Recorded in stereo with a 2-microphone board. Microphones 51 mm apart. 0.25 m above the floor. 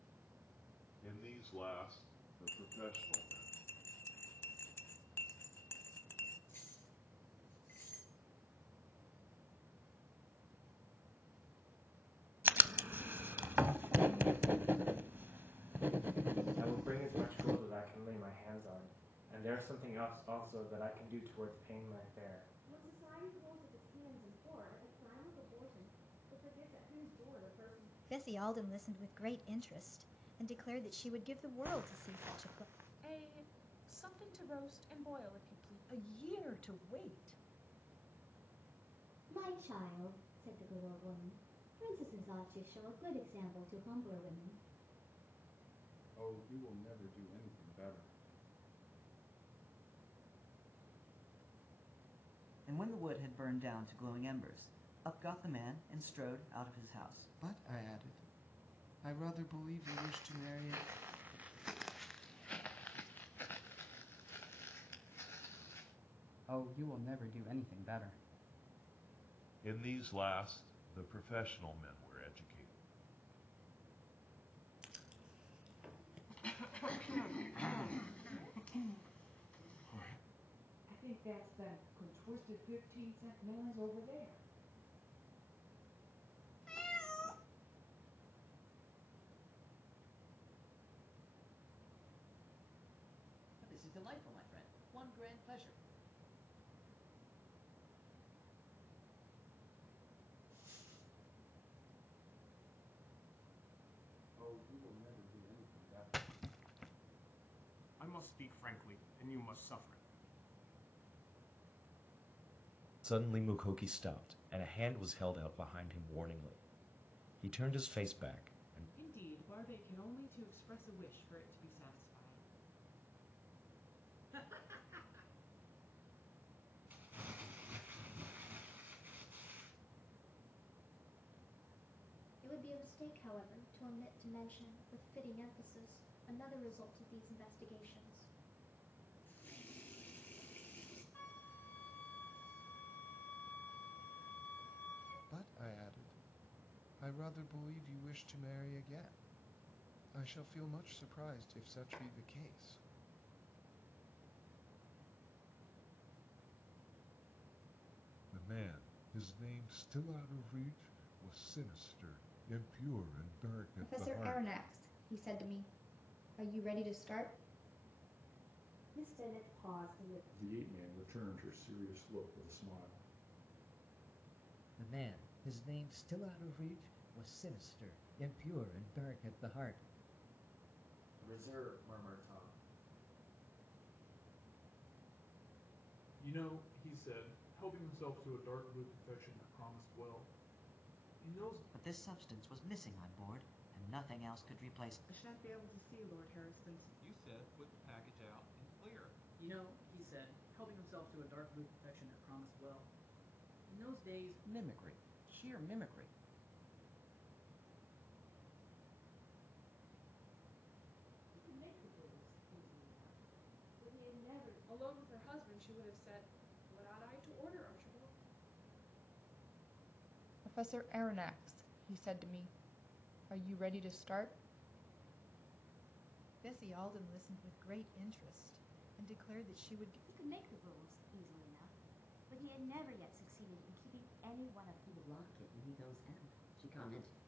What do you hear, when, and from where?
1.0 s a man speaking: 30° left (ahead or behind), 8 m; by 3.5 s 20° left (ahead or behind), 7 m
2.5 s cutlery clinking: 50° left (ahead or behind), 0.7 m
6.5 s keys jangling: 40° left (ahead or behind), 3 m
12.4 s writing: 40° right (ahead or behind), 0.6 m
16.6 s a man speaking: 50° right (ahead or behind), 8 m
22.7 s a woman speaking: 60° right (ahead or behind), 6 m
28.1 s a woman speaking: centre (ahead or behind), 0.9 m
31.6 s footsteps: 35° right (ahead or behind), 0.8 m; by 32.9 s 50° right (ahead or behind), 2 m
33.0 s a woman speaking: 10° right (ahead or behind), 1.7 m
35.9 s a woman speaking: 20° left (ahead or behind), 1.6 m
39.3 s a woman speaking: 55° right (ahead or behind), 6.5 m
46.2 s a man speaking: 15° left (ahead or behind), 6 m
52.7 s a man speaking: 45° right (ahead or behind), 1.7 m
57.4 s a man speaking: 10° right (ahead or behind), 1.9 m
59.9 s footsteps: 80° right, 1.8 m; by 65.9 s 55° left (ahead or behind), 4 m
66.5 s a man speaking: 40° right (ahead or behind), 1.5 m
69.6 s a man speaking: 25° left (ahead or behind), 1.3 m
74.8 s writing: 20° right (ahead or behind), 2.5 m
76.3 s throat clearing: 25° left (ahead or behind), 2.5 m
80.9 s a woman speaking: 65° right (ahead or behind), 7.5 m
86.7 s a cat meowing: 20° left (ahead or behind), 2.5 m
93.6 s a man speaking: 15° right (ahead or behind), 1.7 m
100.5 s a dropped coin: 65° right (ahead or behind), 7.5 m
104.4 s a man speaking: 60° right (ahead or behind), 8.5 m
106.1 s a splash: 5° left (ahead or behind), 0.7 m
108.0 s a man speaking: 40° left (ahead or behind), 1.8 m
113.0 s a man speaking: 20° right (ahead or behind), 1.0 m
119.0 s a woman speaking: 45° left (ahead or behind), 3 m
124.3 s laughter: 60° right (ahead or behind), 3.5 m
126.9 s crumpling: 40° right (ahead or behind), 3 m
132.4 s a woman speaking: 30° left (ahead or behind), 4.5 m
139.3 s a running tap: 35° left (ahead or behind), 3 m
141.1 s a flute: 40° left (ahead or behind), 6 m
145.3 s a man speaking: 10° left (ahead or behind), 0.9 m
151.9 s a clap: 5° right (ahead or behind), 5 m
158.3 s a man speaking: 15° right (ahead or behind), 0.9 m
163.8 s a woman speaking: 5° right (ahead or behind), 5.5 m
168.9 s a woman speaking: 45° right (ahead or behind), 7 m
170.3 s a man speaking: 60° right (ahead or behind), 5 m
174.8 s a man speaking: 5° right (ahead or behind), 1.0 m
181.2 s a man speaking: 75° right (ahead or behind), 9 m
186.2 s a man speaking: 55° left (ahead or behind), 5 m
191.7 s a man speaking: 5° left (ahead or behind), 2 m
195.1 s a woman speaking: 35° left (ahead or behind), 4 m
197.0 s a man speaking: 10° right (ahead or behind), 3 m
199.4 s a man speaking: 50° right (ahead or behind), 3.5 m
204.4 s a man speaking: 40° right (ahead or behind), 1.3 m
211.3 s a woman speaking: 75° right (ahead or behind), 9 m
214.7 s a woman speaking: 10° right (ahead or behind), 5 m
220.4 s a woman speaking: 15° right (ahead or behind), 1.0 m
226.4 s a woman speaking: 20° right (ahead or behind), 0.9 m
230.1 s a woman speaking: 55° right (ahead or behind), 2 m
234.9 s a woman speaking: 20° left (ahead or behind), 4 m